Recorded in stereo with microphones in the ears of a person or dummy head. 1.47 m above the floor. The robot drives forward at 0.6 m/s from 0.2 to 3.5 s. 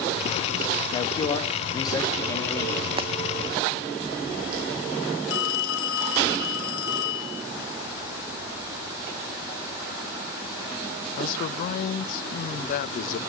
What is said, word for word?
Now pure research and as for Bryant, mm, that is a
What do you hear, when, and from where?
0.9 s a man speaking: 35° left (ahead or behind), 1.9 m; by 2.9 s 20° left (ahead or behind), 3 m
3.0 s breaking glass: 30° right (ahead or behind), 0.7 m; by 3.1 s 25° right (ahead or behind), 0.7 m
5.3 s a phone ringing: 75° left (ahead or behind), 2.5 m
11.2 s a man speaking: 50° left (ahead or behind), 1.0 m